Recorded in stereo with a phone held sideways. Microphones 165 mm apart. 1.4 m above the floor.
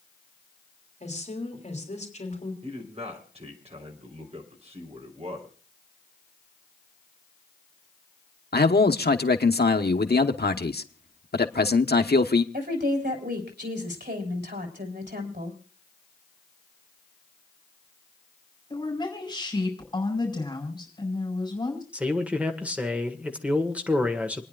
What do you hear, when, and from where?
1.0 s a woman speaking: 45° left (ahead or behind), 3.5 m
2.6 s a man speaking: 40° right (ahead or behind), 3.5 m
8.5 s a man speaking: 75° left (ahead or behind), 1.1 m
12.5 s a woman speaking: 85° right, 3.5 m
18.7 s a woman speaking: 25° left (ahead or behind), 5 m
21.9 s a man speaking: 10° right (ahead or behind), 1.7 m